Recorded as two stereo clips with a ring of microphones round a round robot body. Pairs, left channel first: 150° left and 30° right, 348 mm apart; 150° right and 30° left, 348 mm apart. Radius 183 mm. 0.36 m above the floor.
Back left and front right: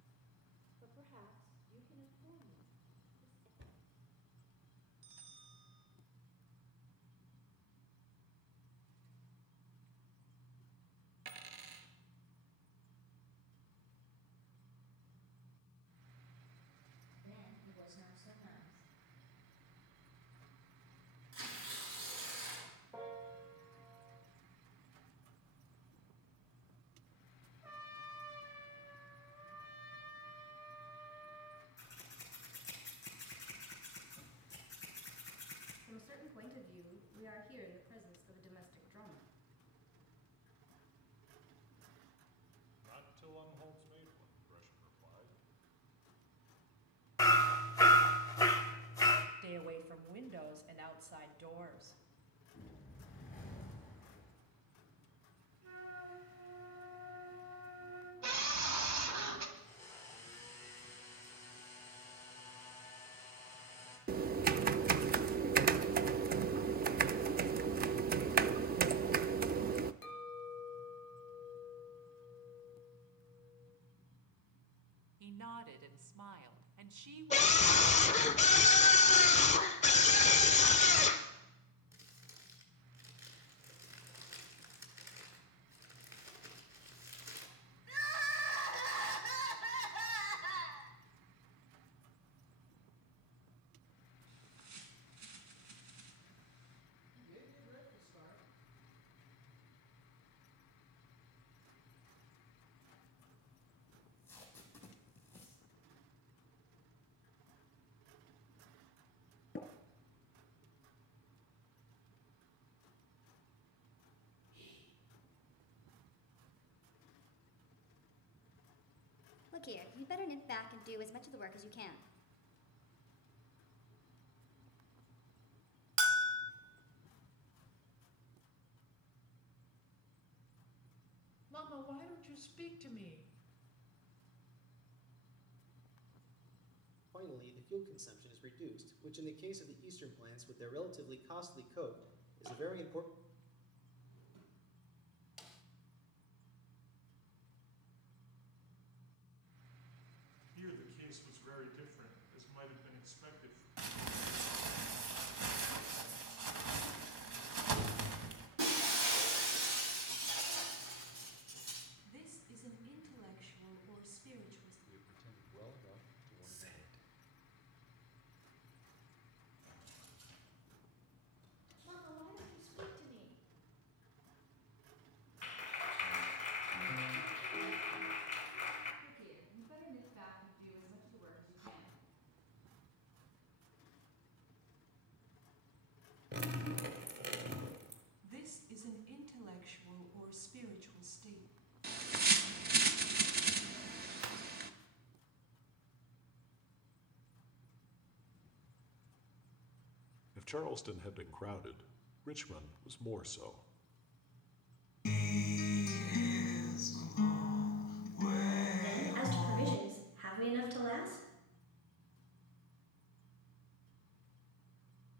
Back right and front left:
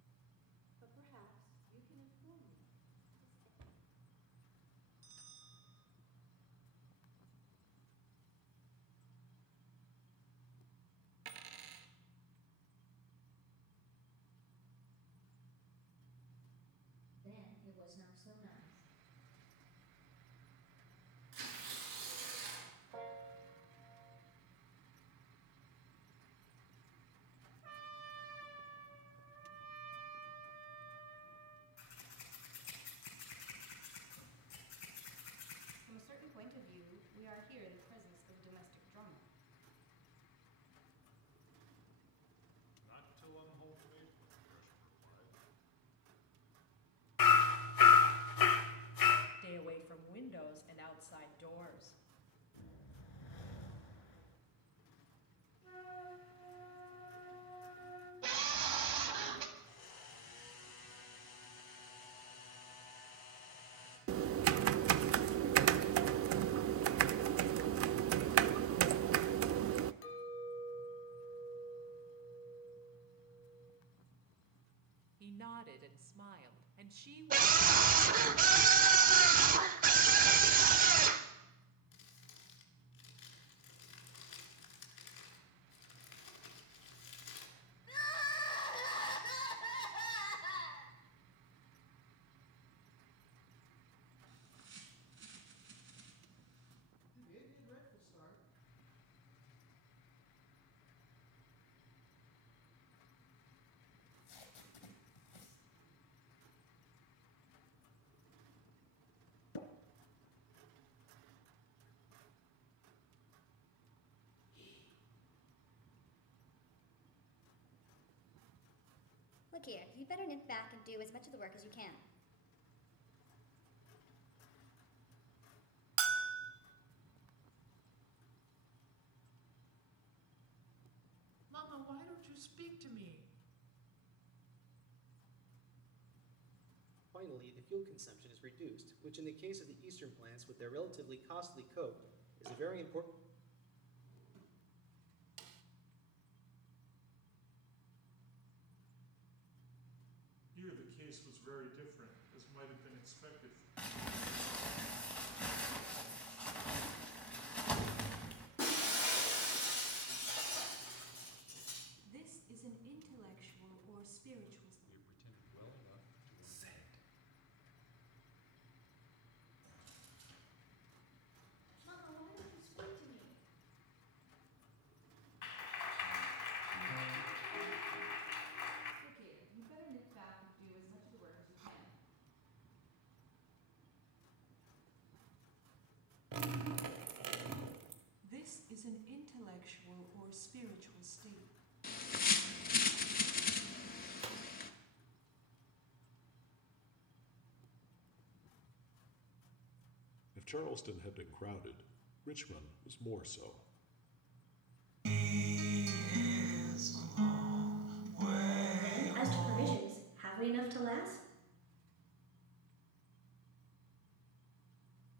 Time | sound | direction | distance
0.8 | a woman speaking | 35° left | 1.9 m
3.6 | a cupboard door | 25° left | 1.9 m
5.0 | a bell | 20° right | 2.0 m
11.2 | a dropped coin | straight ahead | 1.5 m
17.1 | a woman speaking | 25° right | 8 m
21.3 | tearing paper | 10° left | 7 m
22.9 | a piano | 50° left | 7.5 m
27.6 | a trumpet | 50° left | 8.5 m
31.8 | scissors | 130° right | 5 m
35.9 | a woman speaking | 55° left | 3 m
42.8 | a man speaking | 100° right | 2.5 m
47.2 | hammering | 130° right | 1.3 m
49.4 | a woman speaking | 90° right | 1.8 m
52.5 | a whoosh | 140° right | 2.5 m
55.6 | a flute | 75° right | 2.0 m
58.2 | a scream | 10° left | 2.5 m
59.6 | a blender | 140° right | 3.5 m
64.1 | typing on a keyboard | 20° left | 0.5 m
70.0 | a clink | 150° right | 1.6 m
75.2 | a woman speaking | 25° right | 1.2 m
77.3 | a scream | 90° left | 1.1 m
81.9 | crumpling | 115° right | 2 m
87.9 | crying | 75° right | 1.9 m
94.3 | a bird | 30° right | 2.5 m
97.2 | a man speaking | 65° right | 5.5 m
104.0 | tape being pulled | 125° right | 3.5 m
109.5 | tapping | 145° right | 2.5 m
114.5 | whispering | 80° right | 8 m
119.5 | a woman speaking | 175° left | 1.0 m
126.0 | a bell | 5° left | 1.0 m
131.5 | a woman speaking | 65° left | 2 m
137.1 | a man speaking | 35° left | 1.6 m
142.0 | a drawer | 10° right | 5.5 m
145.4 | a snare drum | 60° left | 1.1 m
150.6 | a man speaking | 30° right | 5.5 m
153.8 | crumpling | 65° right | 1.8 m
158.6 | breaking glass | 65° right | 9 m
162.1 | a woman speaking | 5° right | 4 m
164.9 | a man speaking | 135° right | 1.7 m
166.4 | whispering | 10° left | 1.6 m
169.6 | a drawer | straight ahead | 7 m
171.8 | a woman speaking | 100° right | 2.5 m
175.4 | a clap | 145° right | 1.8 m
179.0 | a woman speaking | 5° left | 4 m
181.6 | a thud | 50° left | 3 m
186.3 | dripping | 25° left | 1.8 m
188.2 | a woman speaking | straight ahead | 3 m
191.8 | a bird | 90° right | 1.0 m
194.2 | a gunshot | 40° right | 1.0 m
200.3 | a man speaking | 125° right | 1.0 m
205.1 | a guitar | 85° left | 0.8 m
208.8 | a woman speaking | straight ahead | 7.5 m